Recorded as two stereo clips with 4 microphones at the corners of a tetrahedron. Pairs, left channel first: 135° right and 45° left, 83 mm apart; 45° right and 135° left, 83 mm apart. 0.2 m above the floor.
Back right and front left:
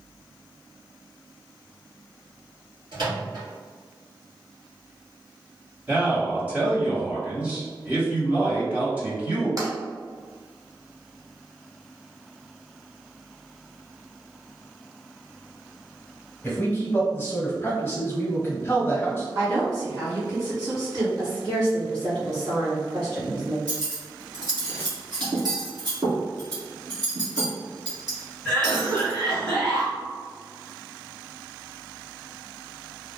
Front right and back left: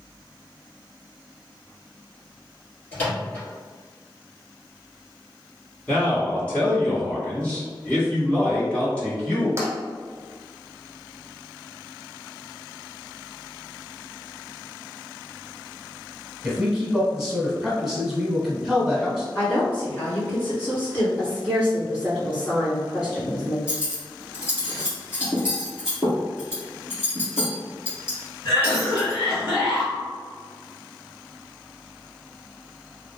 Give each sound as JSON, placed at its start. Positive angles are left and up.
{"t": 2.9, "sound": "a microwave", "azimuth_deg": 20, "distance_m": 2.0}
{"t": 5.9, "sound": "a man speaking", "azimuth_deg": 5, "distance_m": 1.3}
{"t": 9.6, "sound": "tapping", "azimuth_deg": 85, "distance_m": 1.2}
{"t": 16.4, "sound": "a man speaking", "azimuth_deg": -145, "distance_m": 1.1}
{"t": 19.4, "sound": "a woman speaking", "azimuth_deg": 20, "distance_m": 1.9}
{"t": 21.2, "sound": "a woman speaking", "azimuth_deg": 25, "distance_m": 1.7}
{"t": 23.7, "sound": "cutlery clinking", "azimuth_deg": 15, "distance_m": 1.7}
{"t": 28.4, "sound": "a cough", "azimuth_deg": -15, "distance_m": 2.0}